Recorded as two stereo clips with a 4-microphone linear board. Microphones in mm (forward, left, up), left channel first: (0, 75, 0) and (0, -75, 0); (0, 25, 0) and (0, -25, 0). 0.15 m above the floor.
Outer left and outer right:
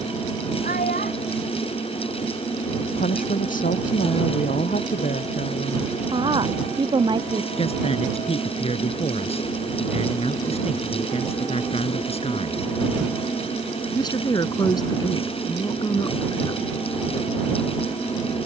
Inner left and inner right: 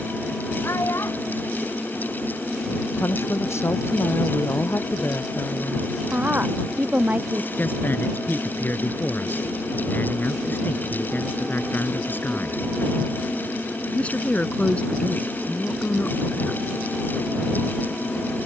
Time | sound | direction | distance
0.6 | a child speaking | 70° left (ahead or behind) | ?
2.9 | a woman speaking | 65° left (ahead or behind) | ?
6.1 | a woman speaking | 30° right (ahead or behind) | ?
7.6 | a man speaking | 45° left (ahead or behind) | ?
13.9 | a woman speaking | 30° left (ahead or behind) | ?